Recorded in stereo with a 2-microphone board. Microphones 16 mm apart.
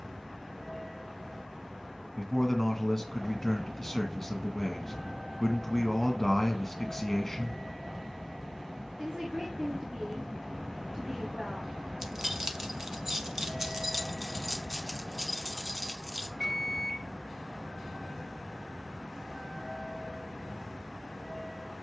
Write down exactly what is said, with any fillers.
Before the Nautilus could return to the surface of the waves, wouldn't we all die of asphyxiation? It is a great thing to be, to be, well,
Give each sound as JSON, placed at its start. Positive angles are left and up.
{"t": 2.2, "sound": "a man speaking", "side_deg": 20, "distance_m": 1.7}
{"t": 9.0, "sound": "a woman speaking", "side_deg": -45, "distance_m": 2.5}
{"t": 12.0, "sound": "keys jangling", "side_deg": -35, "distance_m": 1.1}
{"t": 16.4, "sound": "a microwave", "side_deg": 10, "distance_m": 1.3}